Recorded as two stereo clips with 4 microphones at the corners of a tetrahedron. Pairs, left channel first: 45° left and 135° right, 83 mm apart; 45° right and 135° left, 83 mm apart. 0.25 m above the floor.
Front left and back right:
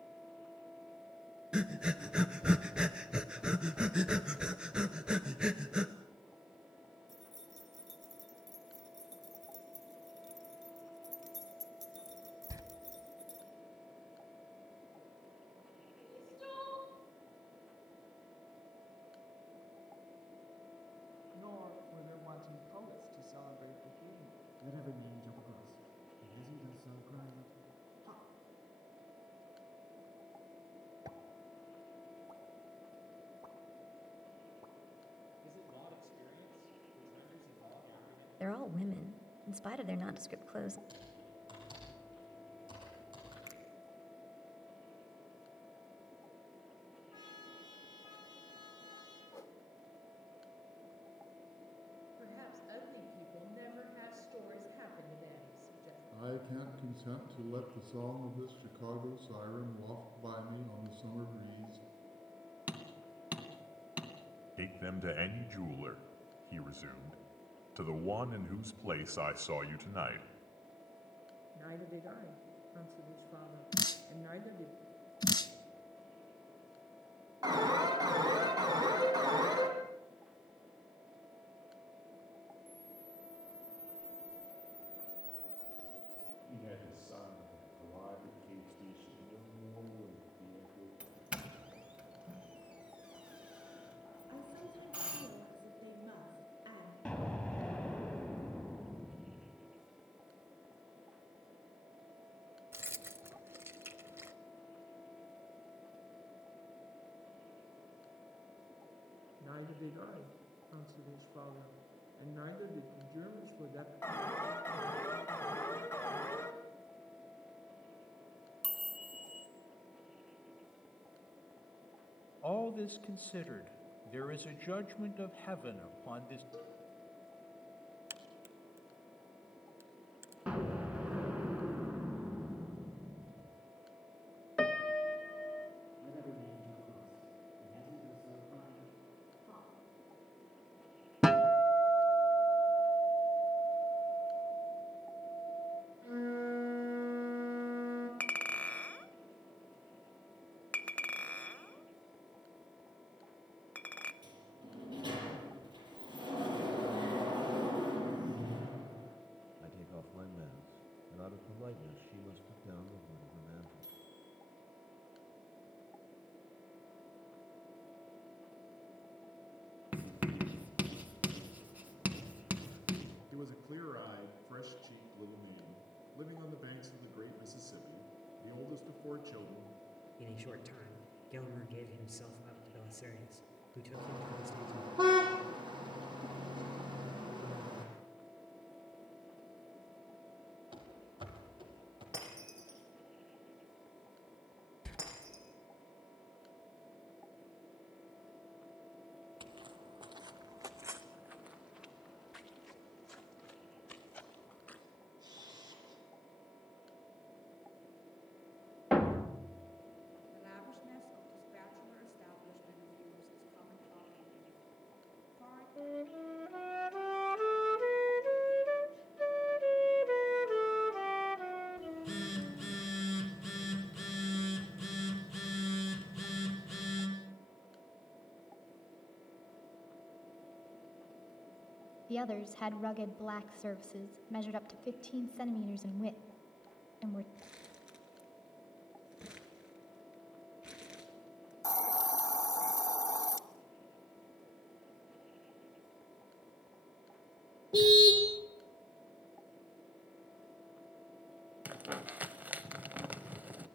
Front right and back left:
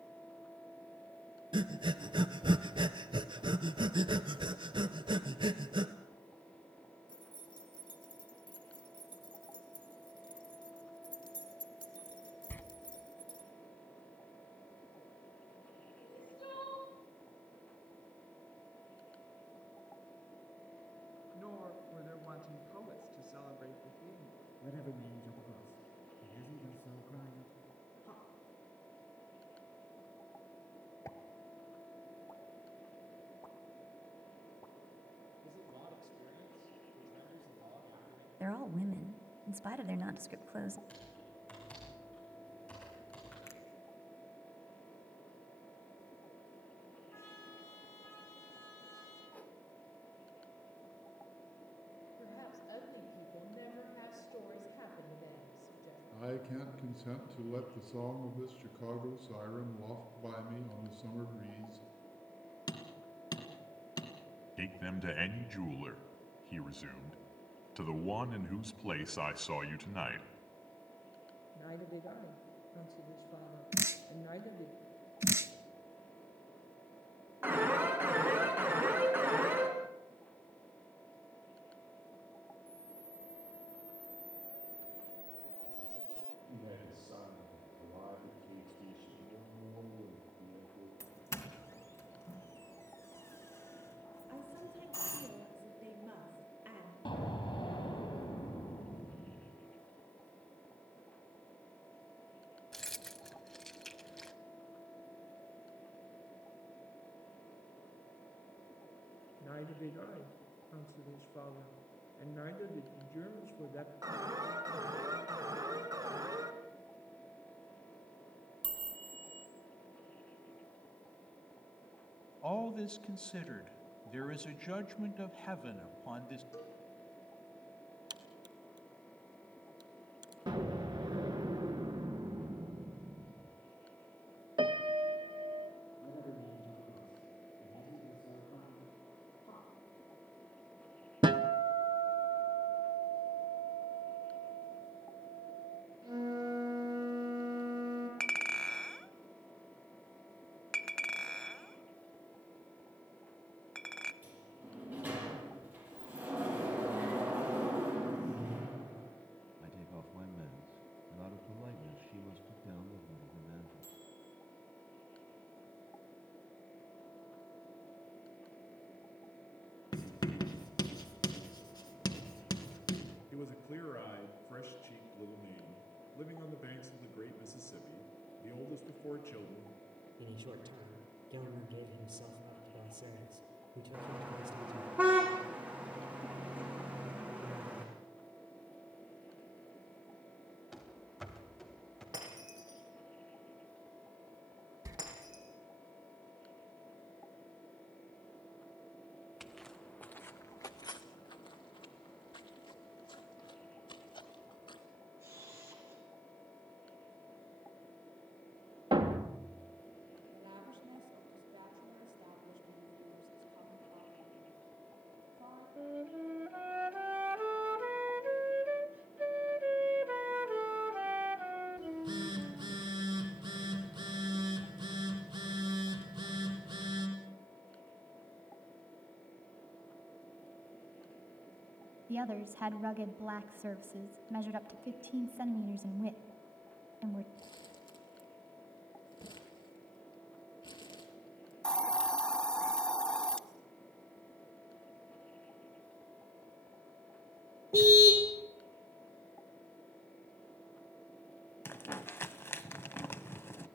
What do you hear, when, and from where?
1.5 s breathing: 145° left, 1.1 m
7.1 s keys jangling: 45° right, 2.5 m
12.5 s a door slam: 105° right, 1.0 m
16.0 s crying: 45° right, 9 m
21.3 s a woman speaking: 150° right, 2 m
24.6 s a man speaking: 100° right, 3 m
31.1 s a pop: 95° right, 1.1 m
35.4 s a man speaking: 170° left, 7.5 m
38.4 s a woman speaking: 155° left, 1.1 m
40.9 s typing on a keyboard: 120° right, 10 m
43.5 s a finger snap: 95° right, 1.9 m
47.1 s a trumpet: 100° right, 6 m
49.3 s a whoosh: 15° left, 1.6 m
52.2 s a woman speaking: 85° right, 5 m
56.1 s a man speaking: 140° right, 4 m
62.7 s hammering: 65° right, 3 m
64.6 s a man speaking: 125° right, 1.2 m
71.5 s a woman speaking: 80° right, 3.5 m
73.7 s dripping: 80° left, 0.7 m
77.4 s an alarm: 165° right, 4 m
82.7 s a camera shutter: 95° right, 5.5 m
86.5 s a man speaking: 150° left, 6.5 m
91.0 s a doorbell: 65° right, 2.5 m
94.3 s a woman speaking: 160° right, 6 m
97.0 s an explosion: 35° right, 4.5 m
102.7 s keys jangling: 125° right, 0.7 m
109.4 s a woman speaking: 95° right, 4 m
114.0 s an alarm: 105° left, 2.5 m
118.6 s a chime: 135° left, 1.1 m
122.4 s a man speaking: 15° left, 1.2 m
126.5 s a cowbell: 100° right, 8 m
128.1 s a crack: 165° left, 1.0 m
130.5 s an explosion: 150° left, 2.5 m
134.6 s a piano: 125° left, 1.3 m
136.0 s a man speaking: 55° right, 6 m
141.2 s a guitar: 140° left, 0.8 m
146.0 s a flute: 160° left, 5 m
148.2 s a clink: 20° left, 0.9 m
154.2 s a sliding door: 160° right, 7 m
159.6 s a man speaking: 175° right, 1.1 m
163.8 s a microwave: 95° right, 5 m
169.9 s writing: 65° right, 2 m
173.3 s a man speaking: 95° right, 4.5 m
180.2 s a man speaking: 130° left, 4.5 m
183.9 s a car horn: 155° right, 5.5 m
190.7 s running footsteps: 135° right, 4 m; by 192.0 s 130° right, 5.5 m
192.1 s breaking glass: 170° left, 6 m
194.8 s a door slam: 125° left, 1.4 m
199.4 s footsteps: 135° right, 1.3 m; by 204.8 s 30° right, 3.5 m
205.2 s a camera shutter: 170° right, 5 m
208.9 s a thud: 135° left, 3.5 m
210.3 s a woman speaking: 135° left, 4.5 m
215.8 s a flute: 155° left, 0.8 m
221.8 s a phone buzzing: 130° left, 4 m
232.1 s a woman speaking: 115° left, 1.4 m
237.3 s crumpling: 55° right, 2.5 m
241.6 s a hiss: 30° left, 1.1 m
247.7 s a car horn: 170° right, 3 m
251.7 s crumpling: 80° right, 0.9 m